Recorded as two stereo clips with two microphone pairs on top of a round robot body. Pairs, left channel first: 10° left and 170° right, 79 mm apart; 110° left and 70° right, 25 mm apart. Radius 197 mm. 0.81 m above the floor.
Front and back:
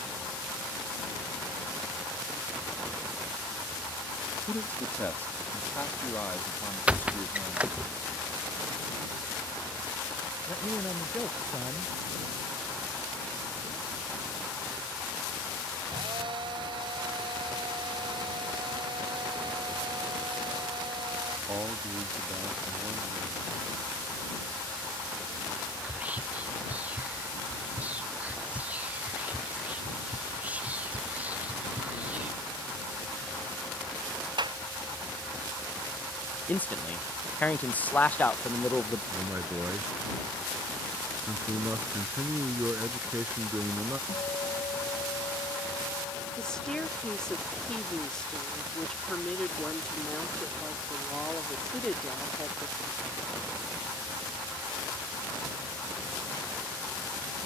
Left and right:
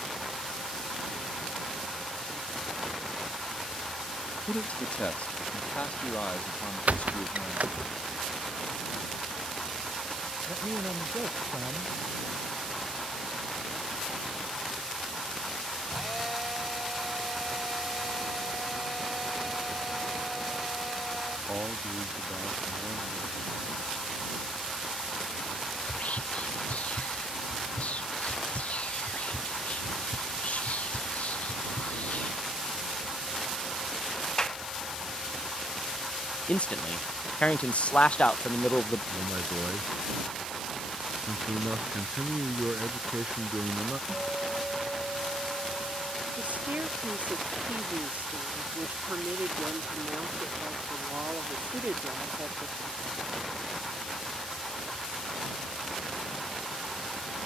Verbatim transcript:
Put it to the test and cast your eyes upon the history of mankind. Let me in on the joke, son. All gazed about in wonder. Instantly, Harrington slashed out from the middle of the... Oh, my boy. Since you must continue your education during the night. The staircase of preview schools, which permitted one to mount it like the wall of a citadel, had the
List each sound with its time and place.
4.5 s a man speaking: 80° left
6.9 s a squeak: 95° right
10.5 s a man speaking: 60° right
15.9 s a drill: 160° right
21.5 s a man speaking: 120° right
25.8 s whispering: 125° left
34.4 s a clap: 175° left
36.5 s a man speaking: 80° left
39.1 s a man speaking: 110° right
44.1 s a guitar: straight ahead
46.4 s a woman speaking: 75° right